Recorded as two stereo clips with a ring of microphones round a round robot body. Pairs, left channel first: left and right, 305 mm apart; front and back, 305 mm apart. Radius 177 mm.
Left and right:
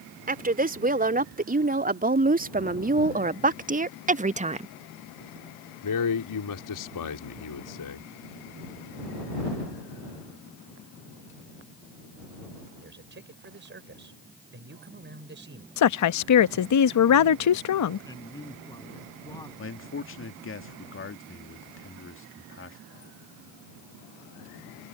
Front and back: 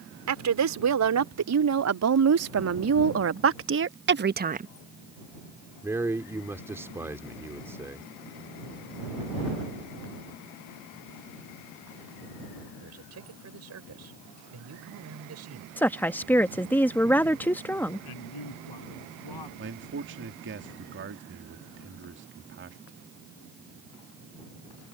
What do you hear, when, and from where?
0.3 s a woman speaking: 150° right; by 4.7 s 140° right
5.8 s a man speaking: 100° left
12.8 s a man speaking: 145° right
15.8 s a woman speaking: 85° left
18.0 s a man speaking: 10° left
19.6 s a man speaking: 130° left